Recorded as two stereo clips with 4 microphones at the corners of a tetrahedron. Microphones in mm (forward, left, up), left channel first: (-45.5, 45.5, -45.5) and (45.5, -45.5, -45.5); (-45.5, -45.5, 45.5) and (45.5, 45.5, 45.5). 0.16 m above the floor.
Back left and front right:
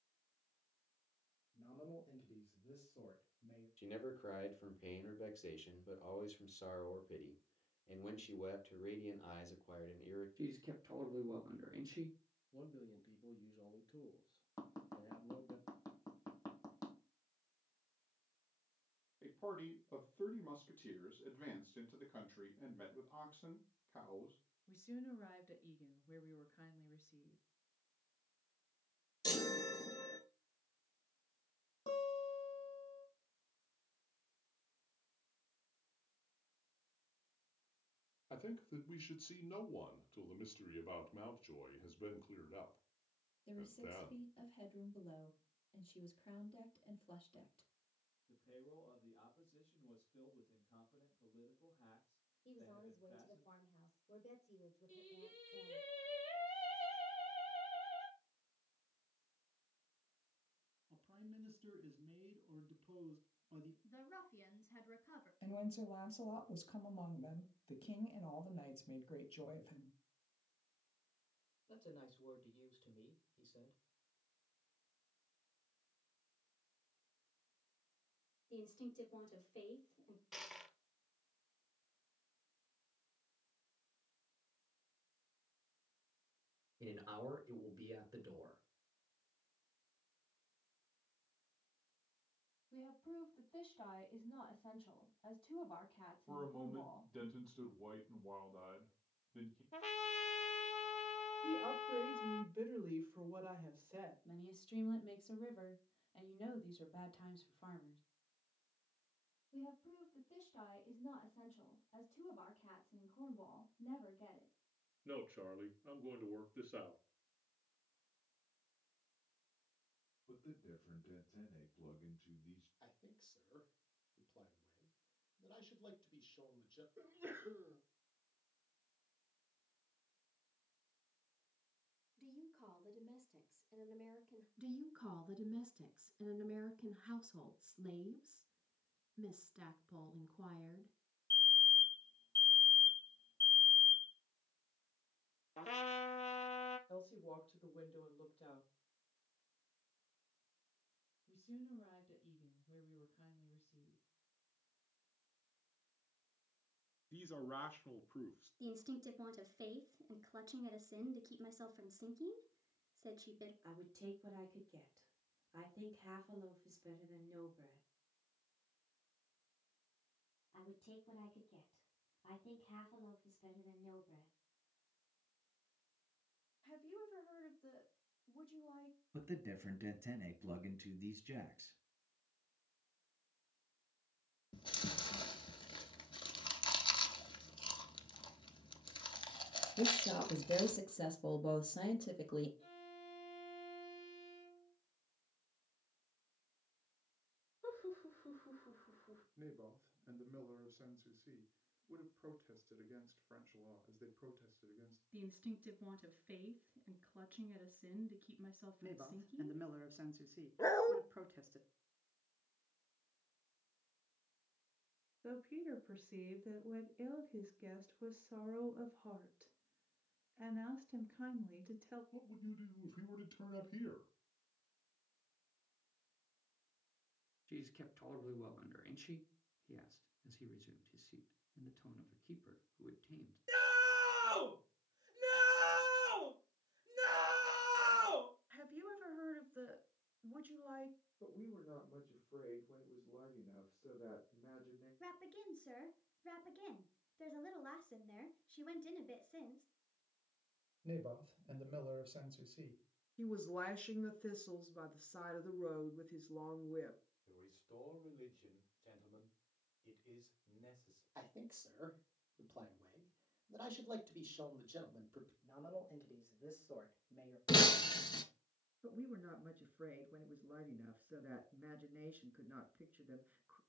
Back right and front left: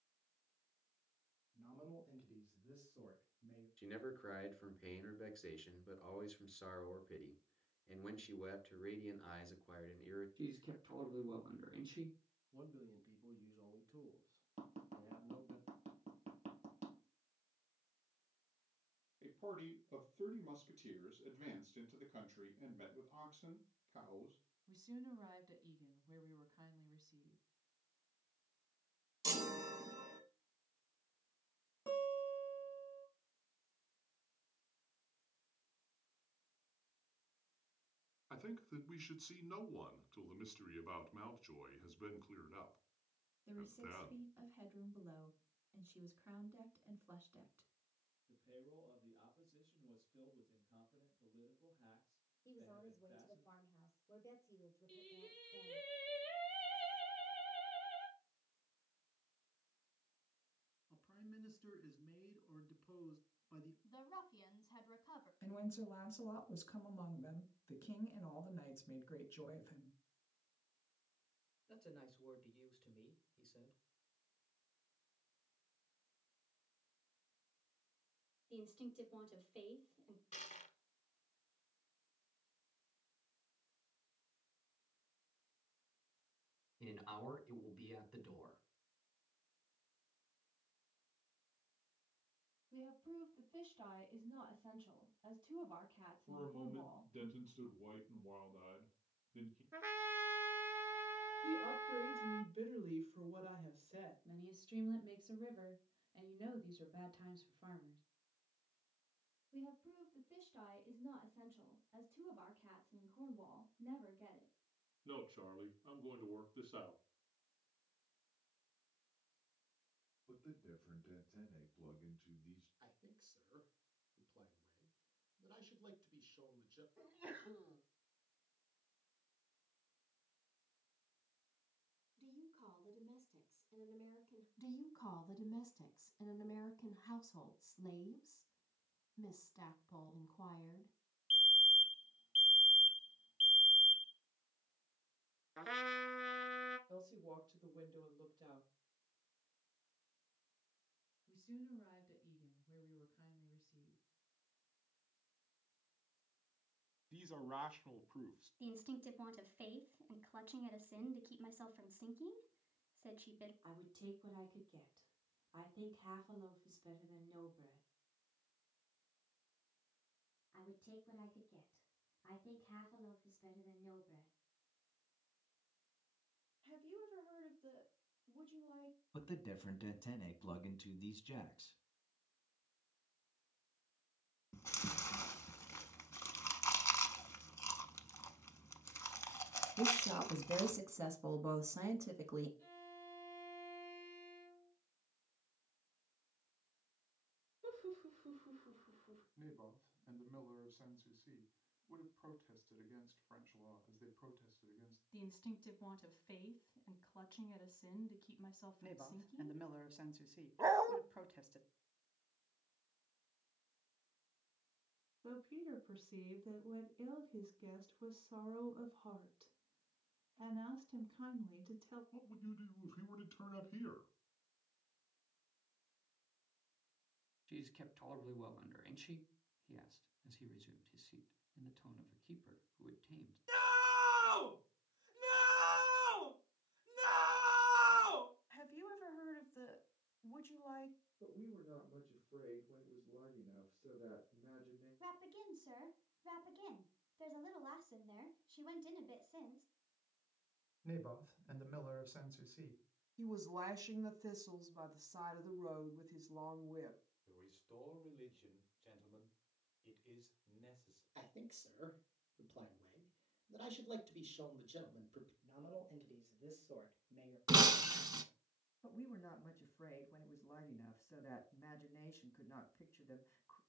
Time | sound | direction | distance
1.5 | a man speaking | 125° left | 2 m
3.8 | a man speaking | 140° left | 2.5 m
10.4 | a man speaking | 5° left | 2 m
12.5 | a man speaking | 95° left | 1.4 m
14.6 | tapping | 75° left | 2 m
19.2 | a man speaking | 60° left | 2.5 m
24.7 | a woman speaking | 80° left | 1.7 m
29.2 | a chime | 95° left | 1.1 m
31.9 | a guitar | 155° left | 3 m
38.3 | a man speaking | 135° left | 1.8 m
43.5 | a woman speaking | 115° left | 2.5 m
48.3 | a man speaking | 105° left | 5 m
52.5 | a woman speaking | 155° left | 5 m
54.9 | singing | 145° left | 3.5 m
60.9 | a man speaking | 45° right | 2 m
63.8 | a woman speaking | 170° right | 1.5 m
65.4 | a woman speaking | 160° left | 2 m
71.7 | a woman speaking | 140° left | 4 m
78.5 | a woman speaking | 130° left | 5.5 m
80.3 | crushing | 135° right | 0.6 m
86.8 | a man speaking | 40° right | 1.9 m
92.7 | a woman speaking | 95° left | 5.5 m
96.3 | a man speaking | 45° left | 4 m
99.7 | a trumpet | 115° left | 0.8 m
101.4 | a woman speaking | 25° left | 3.5 m
104.2 | a woman speaking | 95° left | 3 m
109.5 | a woman speaking | 115° left | 4.5 m
115.0 | a man speaking | 25° left | 1.9 m
120.3 | a man speaking | 125° left | 4 m
122.8 | a man speaking | 90° left | 2.5 m
127.0 | a sneeze | 5° right | 1.8 m
132.2 | a woman speaking | 45° left | 2.5 m
134.6 | a woman speaking | 120° right | 1.4 m
141.3 | a fire alarm | 40° right | 2.5 m
145.6 | a trumpet | 135° left | 0.9 m
146.9 | a woman speaking | 100° left | 4.5 m
151.3 | a woman speaking | 155° left | 4.5 m
157.1 | a man speaking | 110° left | 1.0 m
158.6 | a woman speaking | 20° right | 1.4 m
163.6 | a woman speaking | 5° left | 2.5 m
170.5 | a woman speaking | 155° left | 3.5 m
176.6 | a woman speaking | 90° left | 4 m
179.1 | a man speaking | 100° right | 1.2 m
184.5 | chewing | 160° left | 0.6 m
189.8 | a woman speaking | 105° left | 1.7 m
192.6 | a violin | 150° left | 5.5 m
197.6 | laughter | 65° left | 4.5 m
199.4 | a man speaking | 5° right | 1.8 m
205.1 | a woman speaking | 100° right | 1.6 m
208.8 | a man speaking | 20° right | 1.1 m
210.6 | a dog barking | 95° left | 0.5 m
215.2 | a woman speaking | 30° left | 2 m
222.1 | a man speaking | 170° left | 2 m
227.5 | a man speaking | 130° left | 1.5 m
233.5 | a scream | straight ahead | 1.6 m
238.5 | a woman speaking | 100° right | 1.2 m
241.2 | a woman speaking | 80° left | 3.5 m
245.0 | a woman speaking | 60° left | 1.9 m
250.8 | a man speaking | 25° right | 2.5 m
253.2 | a woman speaking | 65° left | 1.1 m
257.3 | a man speaking | 130° left | 5.5 m
261.1 | a man speaking | 25° left | 3 m
265.4 | a man speaking | 65° left | 3.5 m
267.5 | breaking glass | 95° left | 0.8 m
268.8 | a woman speaking | 100° right | 1.5 m